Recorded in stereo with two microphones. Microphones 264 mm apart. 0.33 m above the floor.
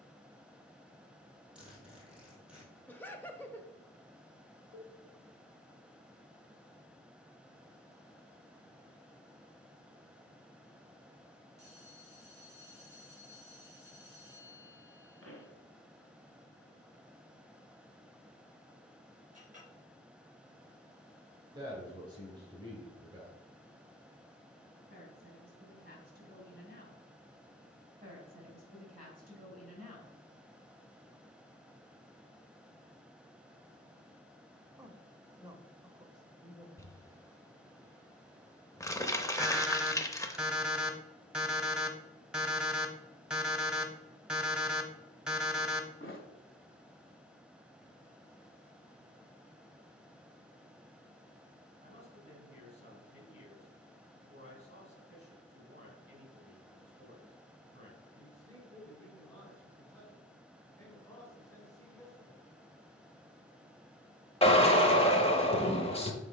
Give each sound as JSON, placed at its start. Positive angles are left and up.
{"t": 1.6, "sound": "a zipper", "side_deg": -5, "distance_m": 2.5}
{"t": 2.9, "sound": "laughter", "side_deg": 5, "distance_m": 0.8}
{"t": 4.7, "sound": "a cowbell", "side_deg": -35, "distance_m": 3.0}
{"t": 11.6, "sound": "a bell", "side_deg": -25, "distance_m": 3.5}
{"t": 15.2, "sound": "a pop", "side_deg": 65, "distance_m": 1.1}
{"t": 19.3, "sound": "a clink", "side_deg": -30, "distance_m": 3.5}
{"t": 21.5, "sound": "a man speaking", "side_deg": -15, "distance_m": 1.6}
{"t": 24.9, "sound": "a woman speaking", "side_deg": -40, "distance_m": 2.5}
{"t": 28.0, "sound": "a woman speaking", "side_deg": -35, "distance_m": 2.5}
{"t": 34.8, "sound": "a woman speaking", "side_deg": -15, "distance_m": 0.9}
{"t": 36.8, "sound": "crumpling", "side_deg": 10, "distance_m": 0.6}
{"t": 39.4, "sound": "an alarm clock", "side_deg": -5, "distance_m": 0.9}
{"t": 46.0, "sound": "a thud", "side_deg": 50, "distance_m": 1.1}
{"t": 51.8, "sound": "a man speaking", "side_deg": -40, "distance_m": 3.0}
{"t": 58.1, "sound": "a man speaking", "side_deg": 15, "distance_m": 3.0}
{"t": 64.4, "sound": "a drill", "side_deg": 20, "distance_m": 1.1}